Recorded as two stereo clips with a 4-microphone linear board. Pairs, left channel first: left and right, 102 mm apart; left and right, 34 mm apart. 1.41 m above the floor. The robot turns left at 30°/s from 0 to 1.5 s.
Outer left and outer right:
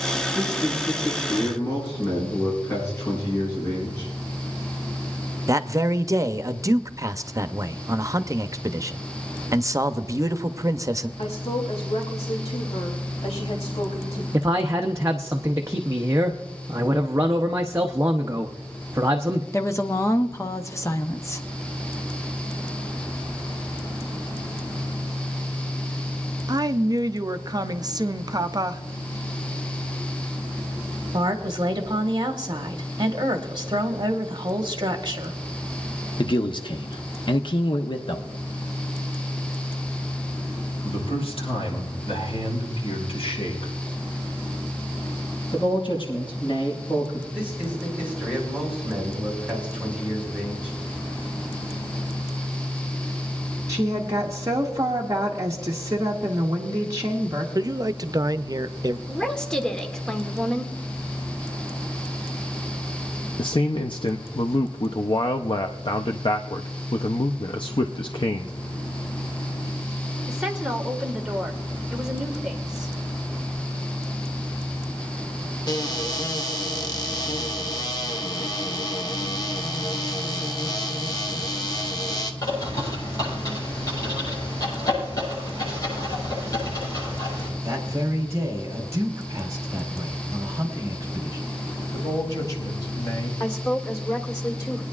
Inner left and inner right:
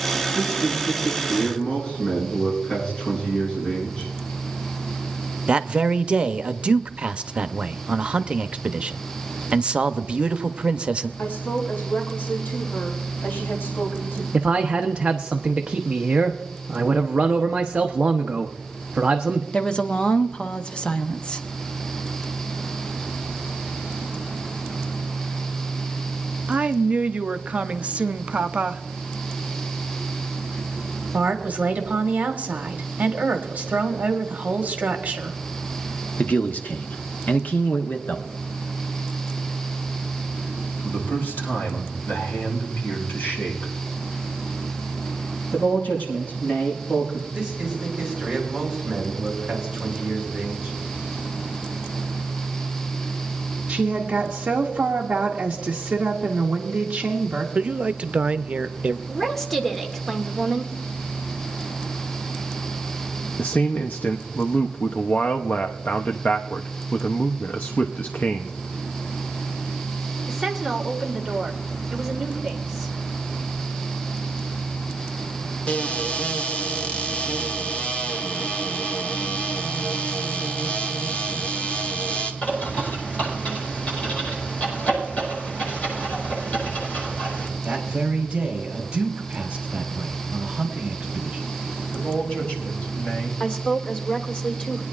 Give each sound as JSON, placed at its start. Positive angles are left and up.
{"t": 0.3, "sound": "a man speaking", "azimuth_deg": -175, "distance_m": 5.0}
{"t": 5.5, "sound": "a man speaking", "side_deg": -30, "distance_m": 0.6}
{"t": 11.2, "sound": "a woman speaking", "side_deg": 80, "distance_m": 2.5}
{"t": 14.3, "sound": "a man speaking", "side_deg": -30, "distance_m": 0.6}
{"t": 19.5, "sound": "a woman speaking", "side_deg": 30, "distance_m": 0.8}
{"t": 26.5, "sound": "a woman speaking", "side_deg": -40, "distance_m": 0.5}
{"t": 31.1, "sound": "a woman speaking", "side_deg": -45, "distance_m": 1.5}
{"t": 36.2, "sound": "a man speaking", "side_deg": 50, "distance_m": 0.9}
{"t": 40.8, "sound": "a man speaking", "side_deg": 65, "distance_m": 5.5}
{"t": 45.5, "sound": "a man speaking", "side_deg": 55, "distance_m": 6.0}
{"t": 47.3, "sound": "a man speaking", "side_deg": -10, "distance_m": 5.5}
{"t": 53.7, "sound": "a woman speaking", "side_deg": -30, "distance_m": 1.1}
{"t": 57.5, "sound": "a man speaking", "side_deg": -35, "distance_m": 0.5}
{"t": 59.1, "sound": "a woman speaking", "side_deg": 5, "distance_m": 1.2}
{"t": 63.4, "sound": "a man speaking", "side_deg": 55, "distance_m": 0.5}
{"t": 70.3, "sound": "a woman speaking", "side_deg": -10, "distance_m": 1.6}
{"t": 75.7, "sound": "a cupboard door", "side_deg": 40, "distance_m": 1.2}
{"t": 82.4, "sound": "a bird", "side_deg": 35, "distance_m": 7.5}
{"t": 87.6, "sound": "a man speaking", "side_deg": -30, "distance_m": 3.5}
{"t": 91.9, "sound": "a man speaking", "side_deg": 35, "distance_m": 3.0}
{"t": 93.4, "sound": "a woman speaking", "side_deg": 35, "distance_m": 1.7}